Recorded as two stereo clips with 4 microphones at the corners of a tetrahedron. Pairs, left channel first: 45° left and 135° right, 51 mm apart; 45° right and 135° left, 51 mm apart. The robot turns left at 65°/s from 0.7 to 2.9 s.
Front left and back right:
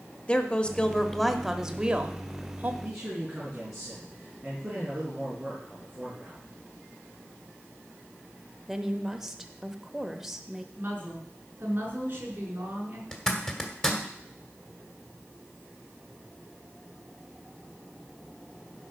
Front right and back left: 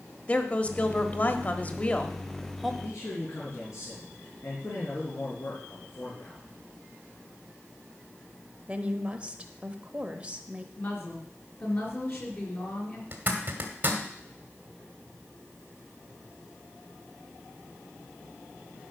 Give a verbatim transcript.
There goes Gilbert Blythe on his wheel. Hope be sure you come again soon, and put in a little more work on the foreground. Then you must, of course, make muzzle. The muzzle should be long and...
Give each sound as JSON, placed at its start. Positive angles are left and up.
{"t": 0.3, "sound": "a woman speaking", "azimuth_deg": -10, "distance_m": 1.1}
{"t": 2.8, "sound": "a man speaking", "azimuth_deg": -60, "distance_m": 5.0}
{"t": 8.7, "sound": "a woman speaking", "azimuth_deg": 150, "distance_m": 0.8}
{"t": 10.8, "sound": "a woman speaking", "azimuth_deg": -90, "distance_m": 4.0}
{"t": 13.1, "sound": "a zipper", "azimuth_deg": 115, "distance_m": 1.7}